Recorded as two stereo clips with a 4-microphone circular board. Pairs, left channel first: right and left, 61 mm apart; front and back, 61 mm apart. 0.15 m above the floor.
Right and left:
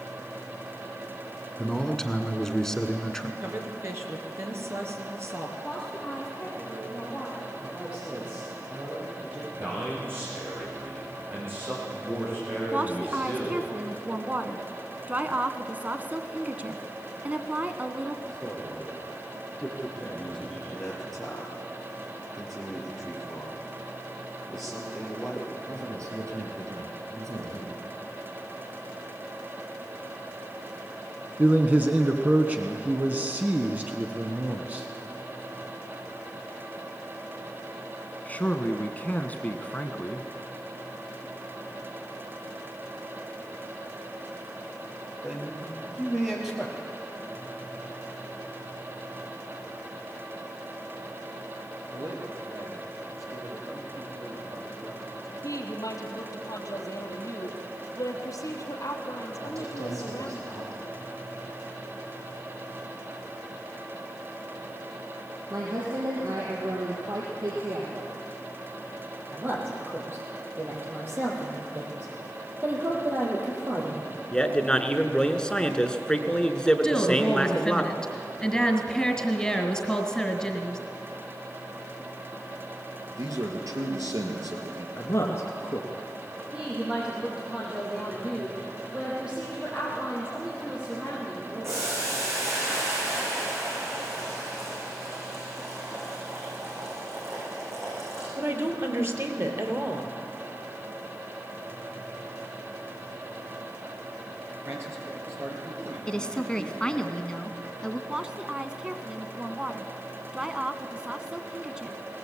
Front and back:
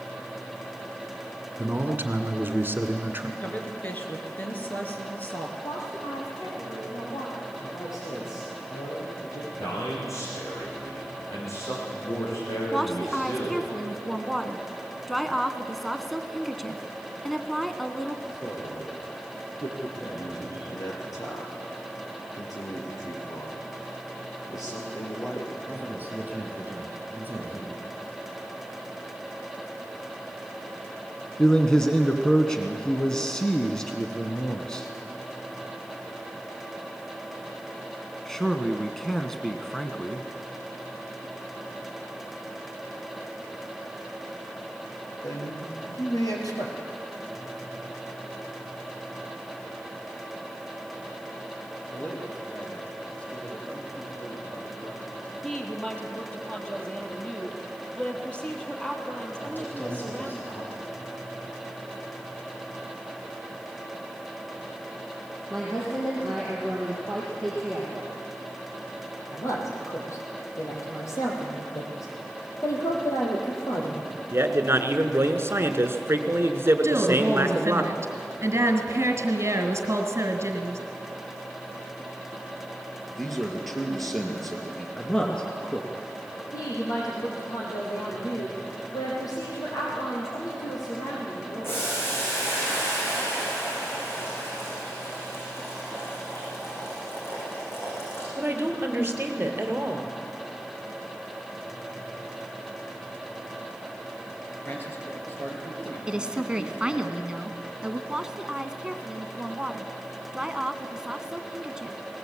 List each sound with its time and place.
1.6 s a man speaking: 165° right, 1.5 m
3.4 s a woman speaking: 60° left, 2.5 m
5.6 s a woman speaking: 10° right, 8.5 m
7.6 s a man speaking: 25° left, 6 m
9.5 s a man speaking: 40° left, 9.5 m
12.7 s a woman speaking: 90° left, 1.1 m
18.2 s a man speaking: 5° right, 6.5 m
20.7 s a man speaking: straight ahead, 4 m
25.7 s a man speaking: 115° left, 6 m
31.4 s a man speaking: 70° left, 1.3 m
38.2 s a man speaking: 75° right, 1.1 m
45.2 s a man speaking: 10° left, 4 m
51.9 s a man speaking: 65° left, 4.5 m
55.4 s a woman speaking: 70° right, 3 m
59.4 s a man speaking: 60° left, 6 m
65.5 s a woman speaking: 85° left, 4 m
69.3 s a woman speaking: 35° left, 5 m
74.3 s a man speaking: 160° right, 1.4 m
76.8 s a woman speaking: 165° right, 1.7 m
83.1 s a man speaking: 90° left, 3.5 m
85.0 s a woman speaking: 70° right, 2 m
86.5 s a woman speaking: 15° left, 5 m
91.6 s boiling: 50° left, 8 m
98.4 s a woman speaking: 125° left, 2.5 m
104.7 s a man speaking: 50° left, 3.5 m
106.1 s a woman speaking: 135° right, 1.1 m
108.1 s a woman speaking: 135° left, 1.0 m